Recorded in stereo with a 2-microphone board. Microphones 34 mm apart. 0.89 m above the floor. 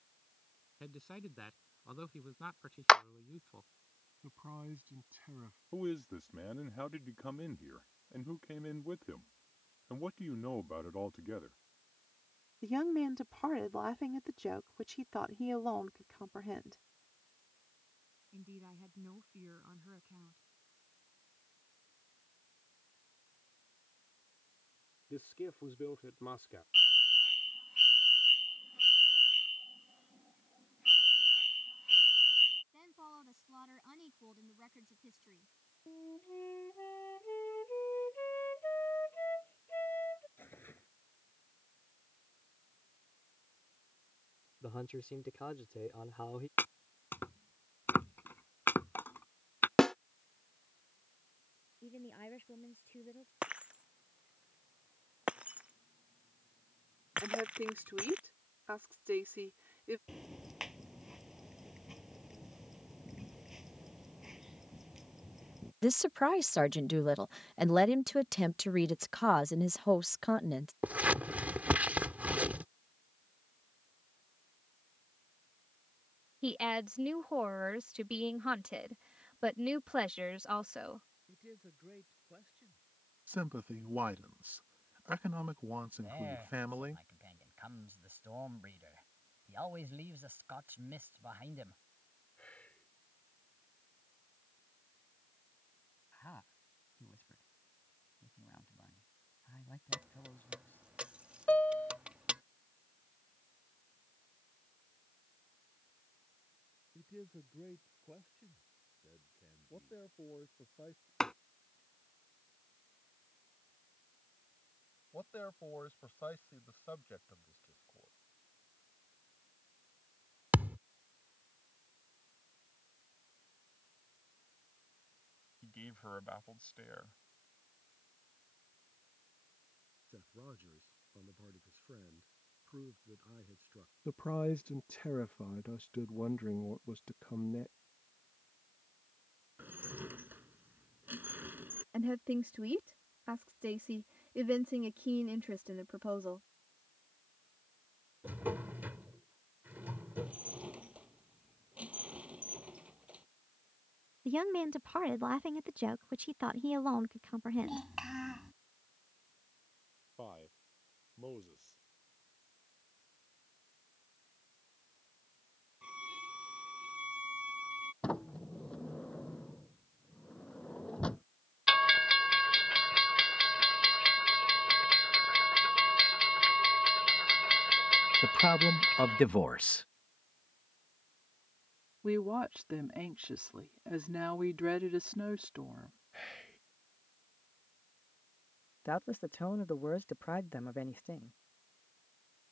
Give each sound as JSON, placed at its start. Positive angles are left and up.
{"t": 0.8, "sound": "a man speaking", "side_deg": 10}
{"t": 2.9, "sound": "a clap", "side_deg": 20}
{"t": 4.2, "sound": "a man speaking", "side_deg": -55}
{"t": 5.7, "sound": "a man speaking", "side_deg": -5}
{"t": 12.6, "sound": "a woman speaking", "side_deg": 0}
{"t": 18.3, "sound": "a woman speaking", "side_deg": -75}
{"t": 25.1, "sound": "a man speaking", "side_deg": 75}
{"t": 26.7, "sound": "a fire alarm", "side_deg": -5}
{"t": 32.7, "sound": "a woman speaking", "side_deg": -10}
{"t": 35.9, "sound": "a flute", "side_deg": 75}
{"t": 40.4, "sound": "tearing paper", "side_deg": 90}
{"t": 44.6, "sound": "a man speaking", "side_deg": 40}
{"t": 46.6, "sound": "chopping", "side_deg": 80}
{"t": 49.8, "sound": "a snare drum", "side_deg": 15}
{"t": 51.8, "sound": "a woman speaking", "side_deg": 75}
{"t": 53.4, "sound": "breaking glass", "side_deg": -35}
{"t": 57.2, "sound": "a woman speaking", "side_deg": -70}
{"t": 60.1, "sound": "ticking", "side_deg": -10}
{"t": 65.8, "sound": "a woman speaking", "side_deg": -5}
{"t": 70.8, "sound": "scissors", "side_deg": -50}
{"t": 76.4, "sound": "a woman speaking", "side_deg": -30}
{"t": 81.3, "sound": "a man speaking", "side_deg": -20}
{"t": 83.3, "sound": "a man speaking", "side_deg": -55}
{"t": 86.0, "sound": "a man speaking", "side_deg": -80}
{"t": 92.4, "sound": "whispering", "side_deg": 45}
{"t": 96.1, "sound": "a man speaking", "side_deg": 60}
{"t": 99.9, "sound": "keys jangling", "side_deg": -35}
{"t": 101.5, "sound": "a piano", "side_deg": 50}
{"t": 107.0, "sound": "a man speaking", "side_deg": 0}
{"t": 109.7, "sound": "a man speaking", "side_deg": 65}
{"t": 111.2, "sound": "chopping", "side_deg": 20}
{"t": 115.1, "sound": "a man speaking", "side_deg": 65}
{"t": 120.5, "sound": "a thud", "side_deg": -60}
{"t": 125.6, "sound": "a man speaking", "side_deg": 40}
{"t": 130.1, "sound": "a man speaking", "side_deg": -85}
{"t": 134.1, "sound": "a man speaking", "side_deg": 45}
{"t": 139.6, "sound": "dishes clattering", "side_deg": -70}
{"t": 141.9, "sound": "a woman speaking", "side_deg": -60}
{"t": 148.2, "sound": "a drawer", "side_deg": -65}
{"t": 150.2, "sound": "dishes clattering", "side_deg": -35}
{"t": 154.2, "sound": "a woman speaking", "side_deg": -45}
{"t": 157.6, "sound": "a child speaking", "side_deg": -15}
{"t": 160.2, "sound": "a man speaking", "side_deg": -5}
{"t": 165.8, "sound": "a violin", "side_deg": -35}
{"t": 168.0, "sound": "a sliding door", "side_deg": 30}
{"t": 171.7, "sound": "a bell", "side_deg": -15}
{"t": 178.2, "sound": "a man speaking", "side_deg": 40}
{"t": 182.0, "sound": "a woman speaking", "side_deg": -35}
{"t": 186.1, "sound": "whispering", "side_deg": -5}
{"t": 188.8, "sound": "a man speaking", "side_deg": 70}